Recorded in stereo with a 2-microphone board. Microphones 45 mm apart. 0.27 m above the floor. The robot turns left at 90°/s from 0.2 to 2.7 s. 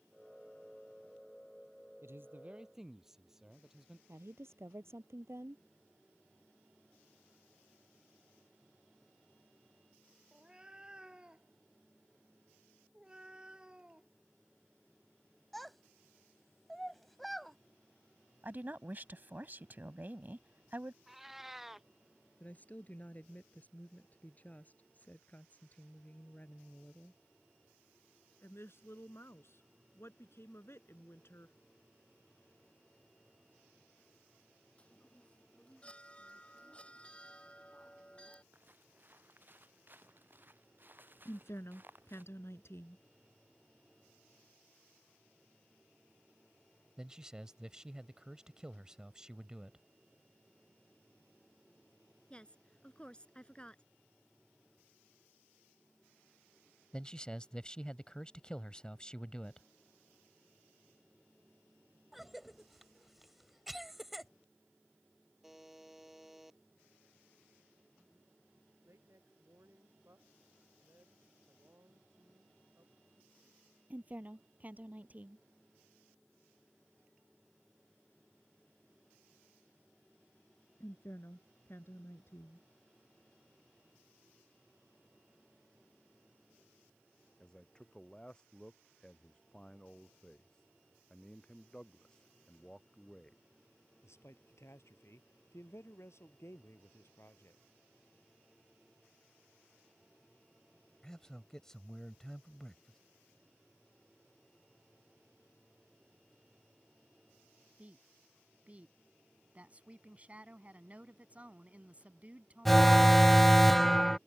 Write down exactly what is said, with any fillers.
It is the very thing, you see, sir, that has been... Have you discovered something, then? I do not wish to force you to obey me. I would... But I still do not admit this movement to be just, said Constantine, looking and reddening a little. And this little mouse, what became of it in winter? Inferno, Canto nineteen. Then she says that if she had the courage to kill herself, she would do it. Yes, of course, I forgot. Then she says that if she had the courage to kill herself, she would do it. Inferno, Canto nineteen. Inferno, Canto nineteen. As I took a last look at his fine old face, I named him Douglas and walked away. Despite the catastrophe, the inventor wrestled gamely with his project. Perhaps I'll get somewhere in time for breakfast. Beep, beep. That sweeping shadow had a note of its own in the subdued tone.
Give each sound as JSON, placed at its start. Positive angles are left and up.
{"t": 2.0, "sound": "a man speaking", "azimuth_deg": -110}
{"t": 4.1, "sound": "a woman speaking", "side_deg": -70}
{"t": 10.3, "sound": "a cat meowing", "side_deg": -15}
{"t": 15.5, "sound": "a child speaking", "side_deg": 5}
{"t": 18.4, "sound": "a woman speaking", "side_deg": -40}
{"t": 21.1, "sound": "a cat meowing", "side_deg": -5}
{"t": 22.4, "sound": "a woman speaking", "side_deg": 35}
{"t": 28.4, "sound": "a woman speaking", "side_deg": 65}
{"t": 34.8, "sound": "a chime", "side_deg": 25}
{"t": 38.5, "sound": "footsteps", "side_deg": -45}
{"t": 41.2, "sound": "a woman speaking", "side_deg": 70}
{"t": 47.0, "sound": "a man speaking", "side_deg": -15}
{"t": 52.3, "sound": "a woman speaking", "side_deg": 20}
{"t": 56.9, "sound": "a man speaking", "side_deg": 20}
{"t": 62.1, "sound": "a cough", "side_deg": 0}
{"t": 65.4, "sound": "a buzzer", "side_deg": -10}
{"t": 68.8, "sound": "a woman speaking", "side_deg": -75}
{"t": 73.9, "sound": "a woman speaking", "side_deg": -35}
{"t": 80.8, "sound": "a woman speaking", "side_deg": 60}
{"t": 87.4, "sound": "a man speaking", "side_deg": 15}
{"t": 94.0, "sound": "a man speaking", "side_deg": 75}
{"t": 101.0, "sound": "a man speaking", "side_deg": 15}
{"t": 107.8, "sound": "a woman speaking", "side_deg": -35}
{"t": 112.7, "sound": "an alarm", "side_deg": 5}